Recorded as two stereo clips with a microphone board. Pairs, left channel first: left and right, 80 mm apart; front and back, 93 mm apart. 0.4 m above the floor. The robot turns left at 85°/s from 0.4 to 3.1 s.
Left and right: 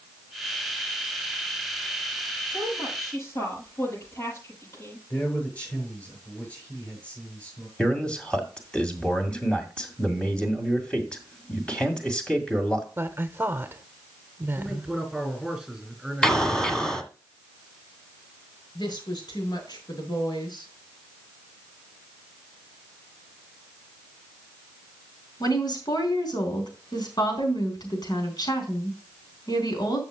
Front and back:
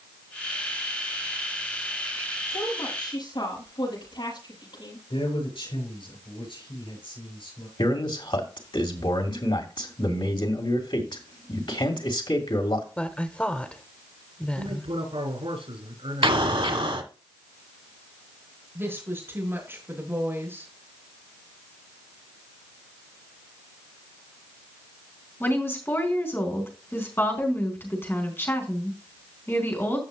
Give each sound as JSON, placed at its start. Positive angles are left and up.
{"t": 2.5, "sound": "a woman speaking", "azimuth_deg": 80, "distance_m": 8.5}
{"t": 5.1, "sound": "a man speaking", "azimuth_deg": 15, "distance_m": 7.0}
{"t": 7.8, "sound": "a man speaking", "azimuth_deg": 15, "distance_m": 2.5}
{"t": 13.0, "sound": "a woman speaking", "azimuth_deg": -65, "distance_m": 0.9}
{"t": 14.6, "sound": "a man speaking", "azimuth_deg": 180, "distance_m": 4.5}
{"t": 16.2, "sound": "an explosion", "azimuth_deg": 170, "distance_m": 1.6}
{"t": 18.8, "sound": "a woman speaking", "azimuth_deg": 115, "distance_m": 5.0}
{"t": 25.4, "sound": "a woman speaking", "azimuth_deg": 65, "distance_m": 4.0}